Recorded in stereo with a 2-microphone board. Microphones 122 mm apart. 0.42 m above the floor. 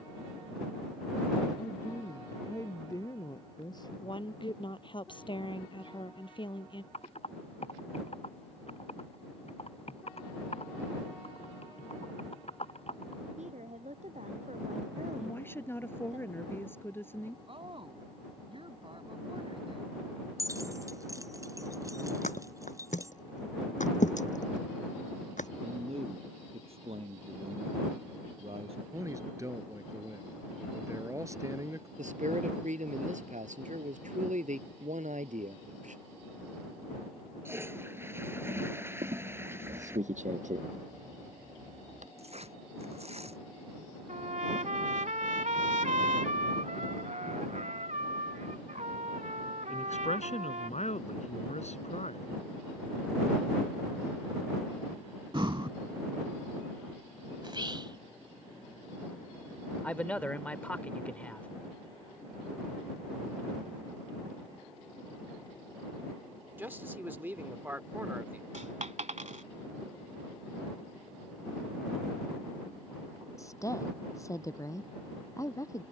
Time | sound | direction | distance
1.6 | a woman speaking | 20° left (ahead or behind) | ?
4.0 | a woman speaking | 40° left (ahead or behind) | ?
6.9 | typing on a keyboard | 55° left (ahead or behind) | ?
13.4 | a woman speaking | 70° right (ahead or behind) | ?
15.2 | a woman speaking | 15° left (ahead or behind) | ?
17.5 | a woman speaking | 45° right (ahead or behind) | ?
20.4 | keys jangling | 25° right (ahead or behind) | ?
22.2 | a thud | 85° left | ?
25.6 | a man speaking | 55° right (ahead or behind) | ?
28.9 | a man speaking | 25° right (ahead or behind) | ?
32.0 | a man speaking | 85° right | ?
37.5 | a toilet flushing | 20° right (ahead or behind) | ?
39.0 | a squeak | 85° right | ?
42.2 | tearing paper | 60° right (ahead or behind) | ?
44.1 | a trumpet | 85° right | ?
49.7 | a man speaking | 65° left (ahead or behind) | ?
55.3 | breathing | 40° right (ahead or behind) | ?
57.4 | whispering | 40° right (ahead or behind) | ?
59.8 | a man speaking | 10° left (ahead or behind) | ?
66.6 | a man speaking | 15° right (ahead or behind) | ?
68.5 | a dropped coin | 75° right (ahead or behind) | ?
73.4 | a woman speaking | 25° left (ahead or behind) | ?